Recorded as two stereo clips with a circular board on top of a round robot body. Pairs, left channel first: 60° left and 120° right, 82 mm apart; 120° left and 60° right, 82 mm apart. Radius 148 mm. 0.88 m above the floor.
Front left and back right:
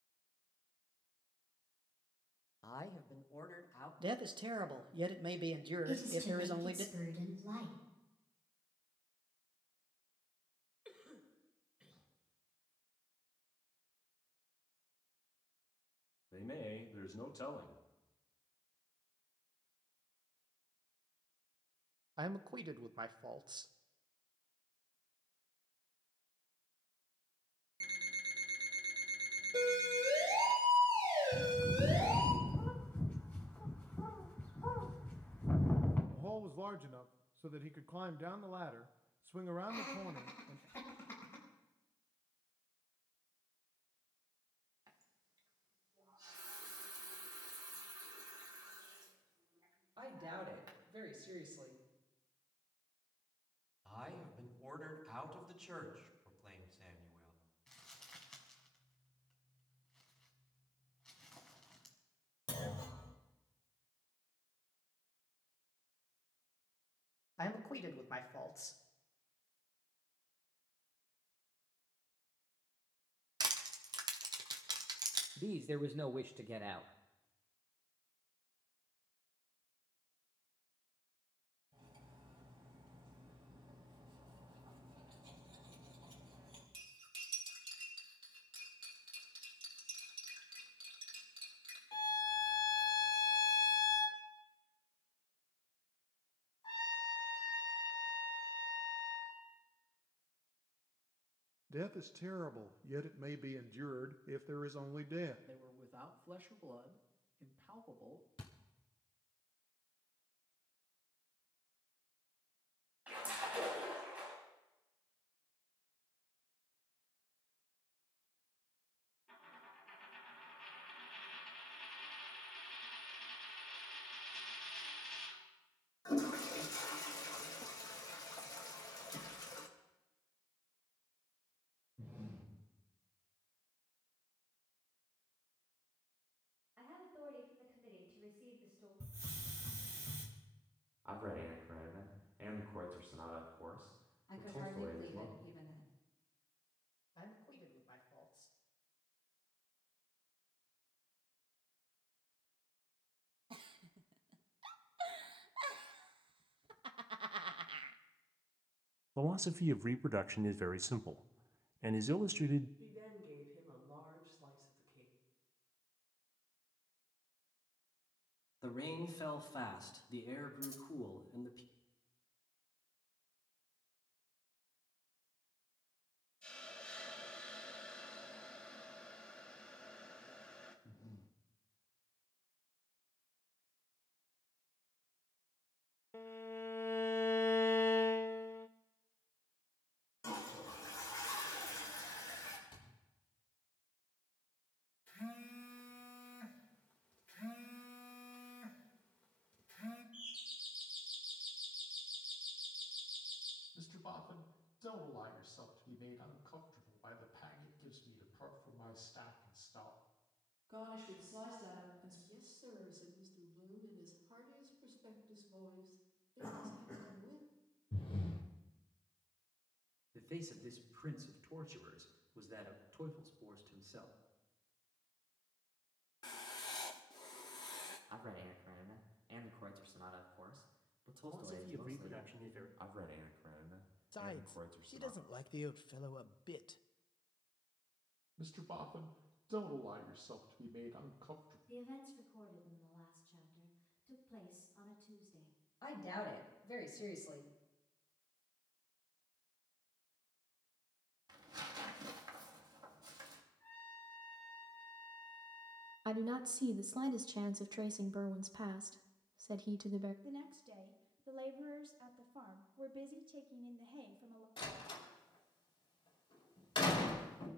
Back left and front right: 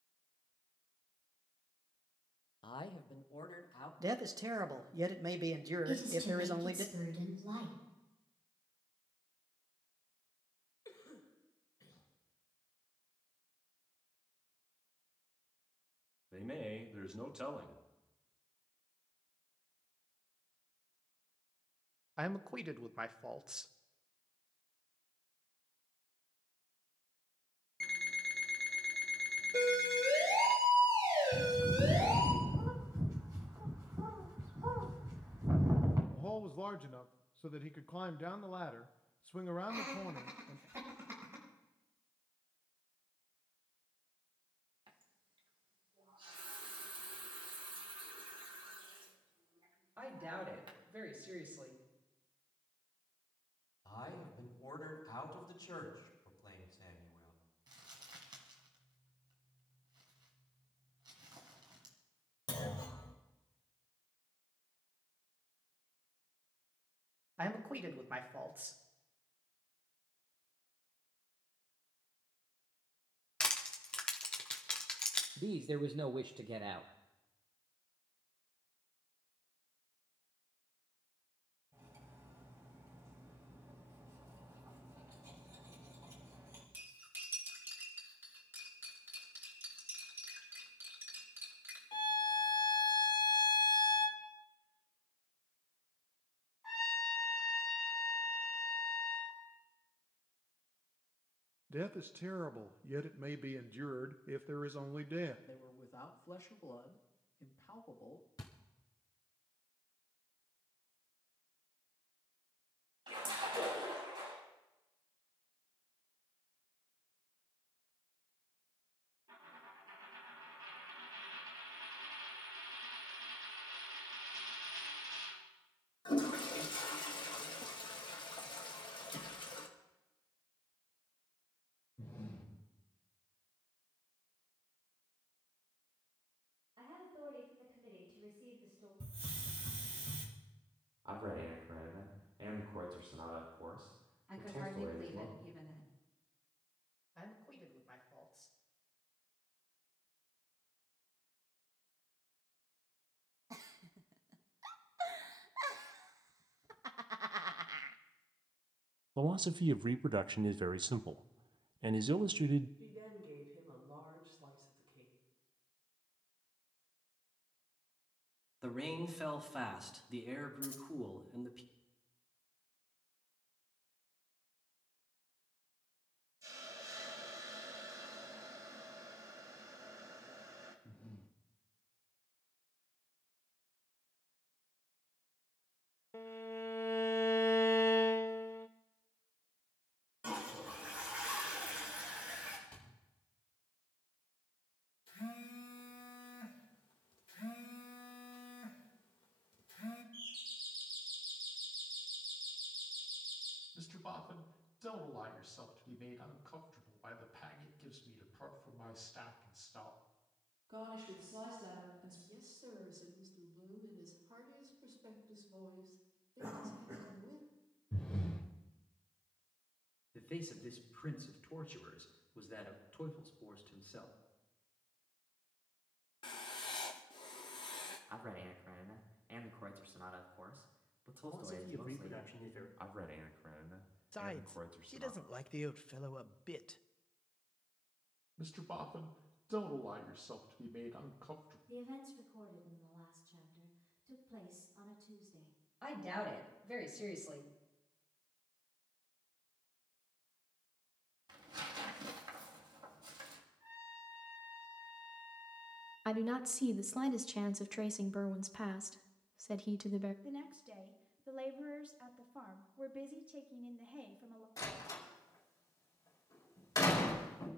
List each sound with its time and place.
2.6 s a man speaking: 105° left, 0.6 m; by 3.9 s 110° left, 2.5 m
4.0 s a man speaking: 105° right, 1.0 m
5.8 s a woman speaking: 65° right, 4.5 m
10.8 s a cough: 160° left, 4 m
16.3 s a man speaking: 20° left, 1.9 m
22.2 s a man speaking: 140° right, 0.8 m
27.8 s an alarm clock: 155° right, 0.5 m
29.5 s a siren: 95° right, 4.5 m; by 32.3 s 85° right, 8.5 m
31.3 s a bird: 10° right, 1.5 m
36.1 s a man speaking: 175° right, 0.6 m
39.7 s laughter: straight ahead, 6.5 m
44.9 s a running tap: 80° right, 1.9 m
50.0 s a woman speaking: 120° right, 3.5 m
53.9 s a man speaking: 155° left, 4.5 m
57.7 s crumpling: 25° right, 1.3 m
62.5 s a clunk: 90° left, 3 m
67.4 s a man speaking: 5° left, 1.5 m
73.4 s crushing: 160° right, 0.7 m
75.4 s a man speaking: 60° right, 0.7 m
81.7 s cutlery clinking: 105° right, 3.5 m
86.7 s cutlery clinking: 125° right, 3 m
91.9 s a violin: 95° left, 1.1 m
96.6 s a trumpet: 25° left, 6.5 m
101.7 s a man speaking: 105° right, 0.8 m
105.5 s a man speaking: 170° left, 1.8 m
108.4 s a thud: 75° left, 1.2 m
113.1 s a splash: 50° right, 7.5 m
119.3 s a dropped coin: 25° right, 4.5 m
126.0 s a toilet flushing: 100° left, 1.6 m
132.0 s breathing: 175° left, 2.5 m
136.8 s a woman speaking: 50° right, 5.5 m
139.0 s a hiss: 70° right, 2.5 m
141.1 s a man speaking: 60° right, 3 m
144.3 s a woman speaking: 15° left, 9.5 m
147.2 s a man speaking: 35° left, 4.5 m
153.5 s a giggle: 110° right, 0.6 m
159.2 s a man speaking: 65° right, 0.5 m
162.8 s a woman speaking: 75° right, 6 m
168.6 s a man speaking: 25° left, 2.0 m
170.6 s scissors: 175° right, 2.5 m
176.4 s a hiss: 15° right, 1.6 m
180.8 s breathing: 55° left, 1.2 m
186.1 s a violin: 90° left, 0.9 m
190.2 s a toilet flushing: 10° left, 7.5 m
192.7 s a thud: 45° left, 7 m
195.1 s a phone buzzing: 130° left, 2 m
200.1 s a doorbell: 45° right, 6 m
203.8 s a man speaking: 30° left, 7 m
210.7 s a woman speaking: 85° right, 7.5 m
212.3 s a woman speaking: 100° right, 5 m
216.4 s a cough: 10° right, 7.5 m
217.9 s breathing: 45° left, 1.3 m
220.1 s a man speaking: 170° right, 3 m
226.2 s writing: 95° left, 0.5 m
228.1 s a man speaking: 125° right, 2.5 m
231.2 s a man speaking: 175° left, 3 m
232.8 s a man speaking: 135° right, 1.8 m
234.1 s a man speaking: 40° left, 0.6 m
238.4 s a man speaking: 125° right, 1.4 m
241.7 s a woman speaking: 10° right, 9.5 m
245.8 s a woman speaking: 20° left, 5.5 m
251.3 s tearing paper: 85° right, 2.0 m
253.6 s a trumpet: 5° right, 8.5 m
256.1 s a woman speaking: 145° right, 1.1 m
260.2 s a woman speaking: 135° right, 1.9 m
264.6 s a door slam: 75° left, 5 m